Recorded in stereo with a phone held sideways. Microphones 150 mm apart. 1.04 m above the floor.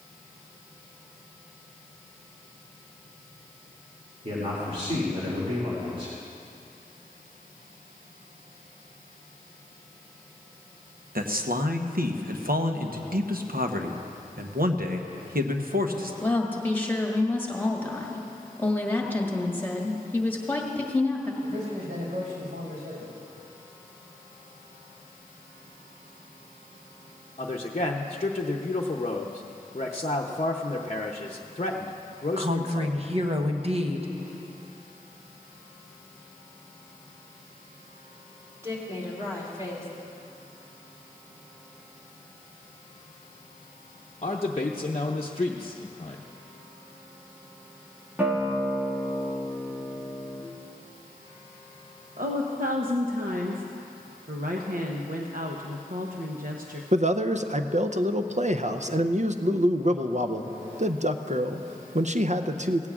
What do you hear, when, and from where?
4.2 s a man speaking: 45° right (ahead or behind), 2.5 m
11.2 s a man speaking: 75° right (ahead or behind), 0.9 m
16.2 s a woman speaking: 15° left (ahead or behind), 1.7 m
21.4 s a man speaking: 60° right (ahead or behind), 5.5 m
27.4 s a man speaking: 50° left (ahead or behind), 0.7 m
32.4 s a woman speaking: 40° right (ahead or behind), 0.9 m
38.6 s a woman speaking: 20° right (ahead or behind), 3 m
44.2 s a man speaking: 45° left (ahead or behind), 0.7 m
48.2 s a guitar: 10° right (ahead or behind), 1.0 m
52.2 s a woman speaking: 70° right (ahead or behind), 0.9 m
56.9 s a man speaking: 50° right (ahead or behind), 0.5 m